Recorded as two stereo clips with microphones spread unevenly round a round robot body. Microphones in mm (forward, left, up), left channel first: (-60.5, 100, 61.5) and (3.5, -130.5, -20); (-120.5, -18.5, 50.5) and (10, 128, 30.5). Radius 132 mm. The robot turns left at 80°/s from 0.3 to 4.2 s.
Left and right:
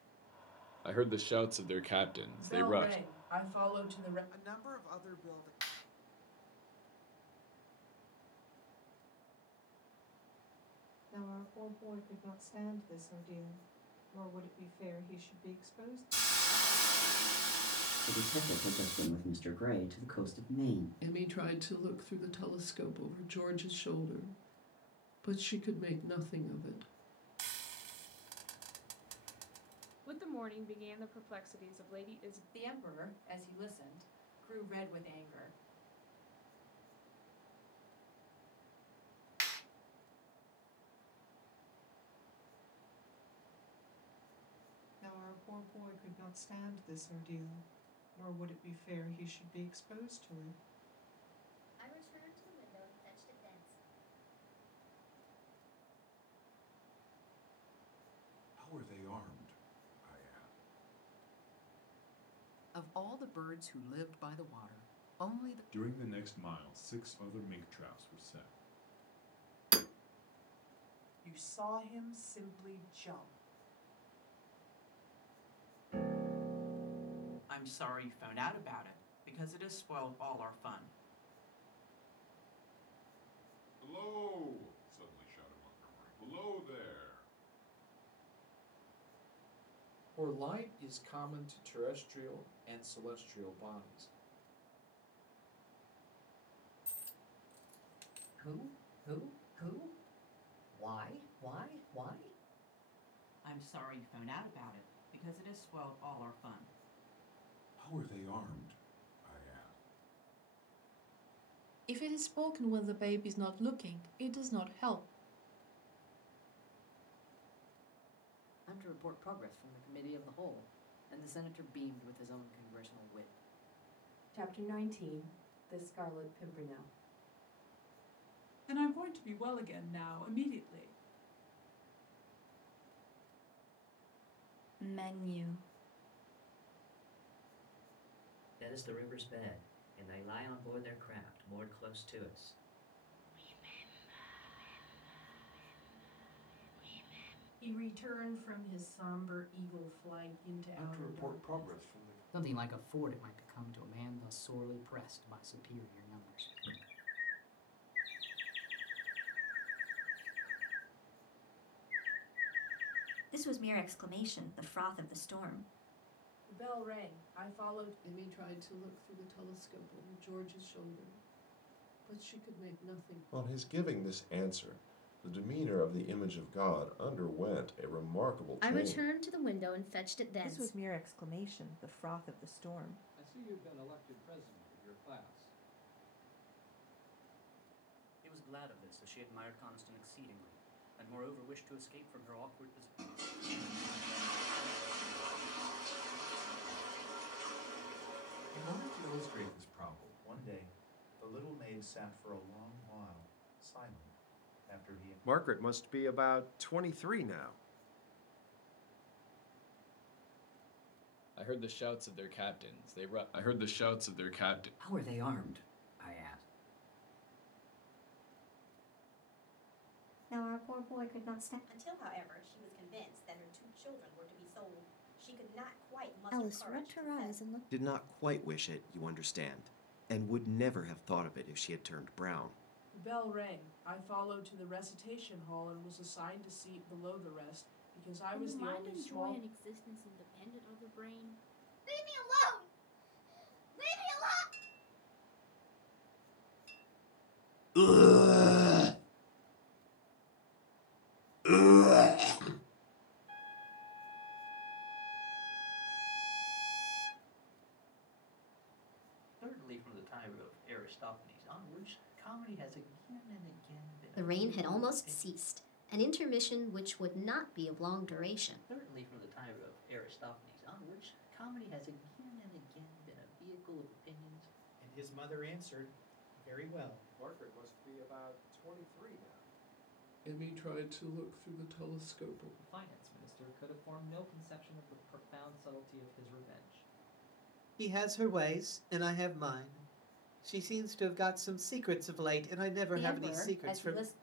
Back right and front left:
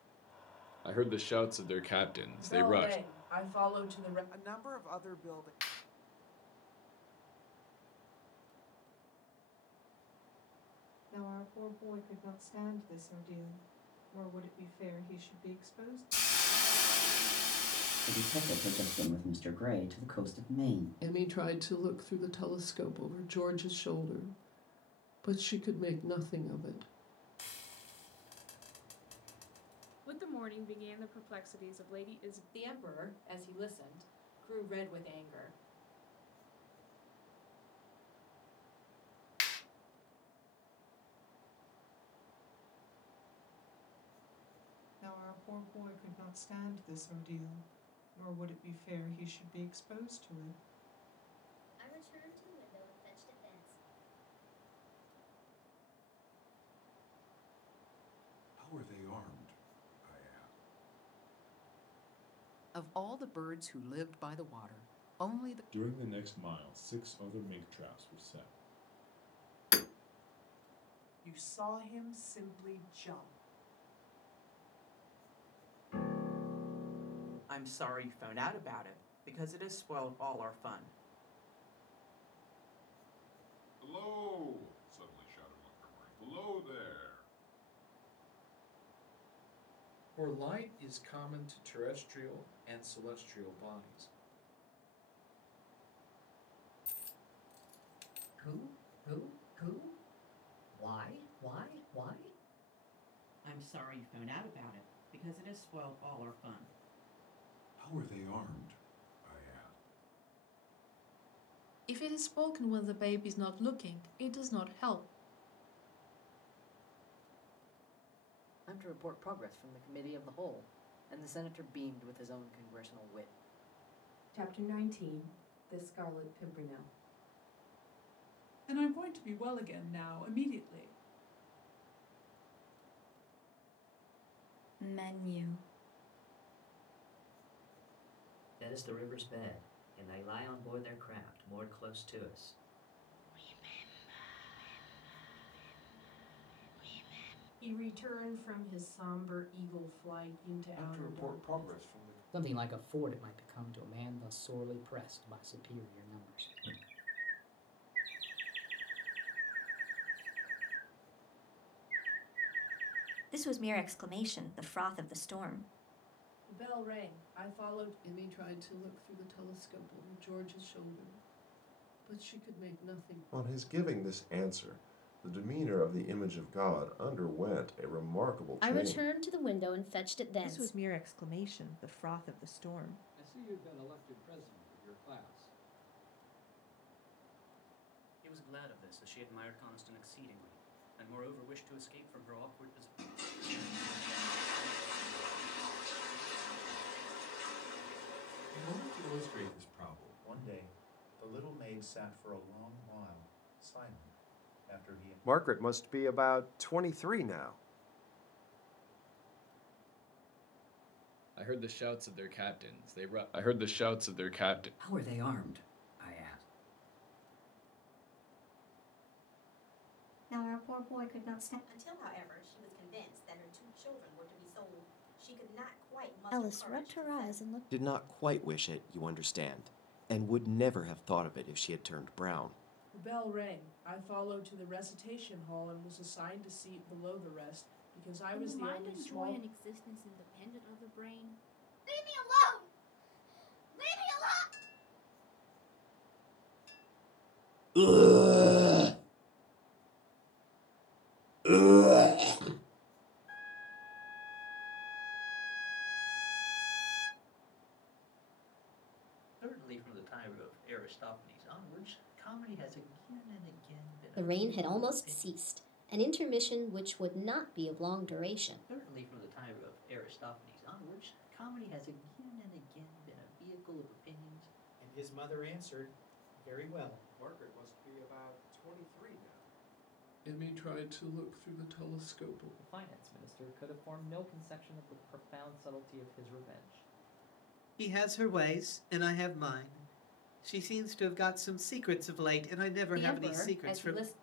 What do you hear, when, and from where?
0.8 s a man speaking: 5° right, 0.5 m; by 3.0 s 170° right, 0.5 m
2.4 s a woman speaking: 20° right, 5.5 m; by 4.2 s 165° right, 5.5 m
4.3 s a woman speaking: 145° left, 0.9 m
5.6 s a clap: straight behind, 4.5 m
11.1 s a woman speaking: 175° right, 4 m
16.1 s a hiss: 175° right, 5.5 m
18.1 s a man speaking: 165° left, 2.5 m
21.0 s a woman speaking: 155° left, 1.1 m
27.4 s frying: 65° right, 0.8 m
30.1 s a woman speaking: 155° right, 0.8 m
32.5 s a woman speaking: 165° left, 2.5 m
39.4 s a clap: 155° right, 2.5 m
45.0 s a woman speaking: 170° left, 2.5 m
51.8 s a woman speaking: straight behind, 4.5 m
58.6 s a man speaking: 160° right, 2.5 m
62.7 s a woman speaking: 135° left, 0.8 m
65.7 s a man speaking: 100° left, 1.3 m
69.7 s hammering: 150° right, 1.8 m
71.2 s a woman speaking: 160° right, 3.5 m
75.9 s a piano: 135° right, 1.9 m
77.5 s a woman speaking: 120° left, 1.4 m
83.8 s a man speaking: 165° left, 3.5 m
90.2 s a man speaking: 150° right, 4 m
96.9 s a dropped coin: 160° right, 1.9 m
98.4 s a man speaking: 165° right, 5 m
103.4 s a woman speaking: 85° left, 1.2 m
107.8 s a man speaking: straight behind, 3 m
111.9 s a woman speaking: 120° right, 1.1 m
118.7 s a man speaking: 155° left, 2.0 m
124.3 s a woman speaking: 160° right, 5 m
128.7 s a woman speaking: 175° left, 2.5 m
134.8 s a woman speaking: 155° right, 1.3 m
138.6 s a man speaking: 175° left, 4 m
143.0 s whispering: 145° right, 0.6 m
147.6 s a woman speaking: 170° left, 3.5 m
150.8 s a man speaking: 170° left, 3.5 m
152.3 s a man speaking: 105° left, 1.2 m
156.4 s a bird: 95° left, 0.8 m
163.3 s a woman speaking: 135° left, 1.5 m
166.5 s a woman speaking: 175° right, 4 m
168.0 s a woman speaking: 175° right, 2.5 m
173.3 s a man speaking: 30° left, 0.8 m
178.6 s a woman speaking: 165° left, 1.0 m
180.4 s a woman speaking: 160° right, 0.5 m
183.2 s a man speaking: 170° right, 5.5 m
188.2 s a man speaking: 150° right, 2.0 m
193.0 s a toilet flushing: 145° right, 2.5 m
198.5 s a man speaking: 175° right, 5.5 m
200.2 s a man speaking: straight behind, 4 m
205.2 s a man speaking: 150° left, 0.6 m
211.4 s a man speaking: 30° left, 0.5 m
213.3 s a man speaking: 130° left, 0.8 m
214.8 s a man speaking: 160° right, 2 m
220.3 s a woman speaking: 170° right, 2 m
221.7 s a woman speaking: 165° right, 5.5 m
226.3 s a woman speaking: 170° left, 0.8 m
227.7 s a man speaking: 160° left, 0.6 m
232.9 s a woman speaking: straight behind, 2.5 m
238.3 s a woman speaking: 175° left, 1.7 m
241.9 s a shout: 175° right, 4 m
244.5 s a clink: 170° right, 4.5 m
247.8 s a scream: 95° left, 0.7 m
253.3 s a trumpet: 145° right, 2.5 m
259.4 s a man speaking: 150° right, 3 m
264.2 s a woman speaking: 80° left, 0.9 m
268.7 s a man speaking: 175° right, 3 m
274.8 s a man speaking: 170° left, 3 m
277.2 s a man speaking: 145° right, 3.5 m
280.2 s a woman speaking: 150° right, 4 m
282.6 s a man speaking: 145° left, 1.2 m
287.8 s a man speaking: 135° right, 1.0 m
292.9 s a woman speaking: 170° right, 2 m